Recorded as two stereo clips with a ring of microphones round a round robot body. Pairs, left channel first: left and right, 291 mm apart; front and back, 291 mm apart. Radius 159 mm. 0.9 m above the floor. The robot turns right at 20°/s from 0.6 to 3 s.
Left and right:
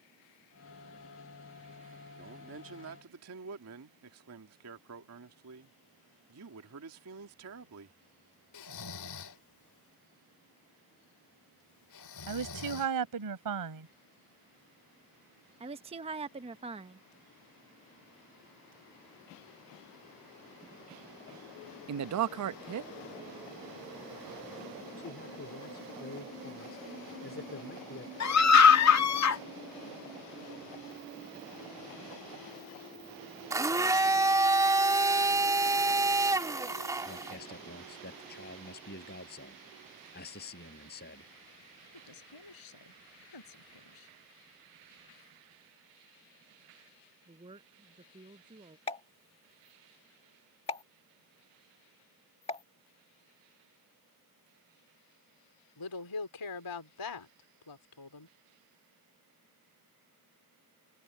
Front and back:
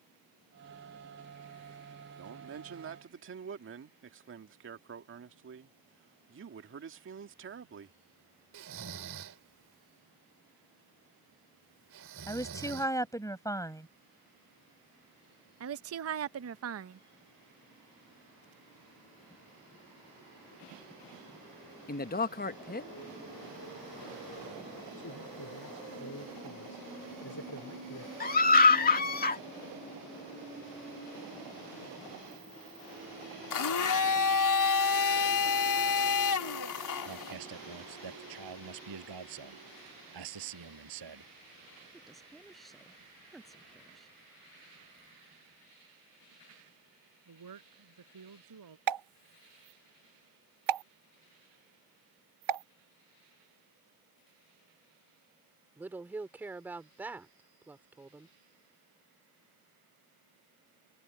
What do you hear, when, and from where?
2.2 s a man speaking: 150° right; by 8.0 s 135° right
8.5 s snoring: 125° left
12.3 s a woman speaking: 80° right
15.6 s a woman speaking: 160° right
21.9 s a man speaking: 60° right
25.0 s a man speaking: 45° left
28.2 s a scream: 65° left
33.5 s a blender: 10° right
37.0 s a man speaking: 155° left
41.9 s a woman speaking: 90° left
47.3 s a woman speaking: 165° right
48.9 s a pop: 160° left
55.8 s a woman speaking: 95° left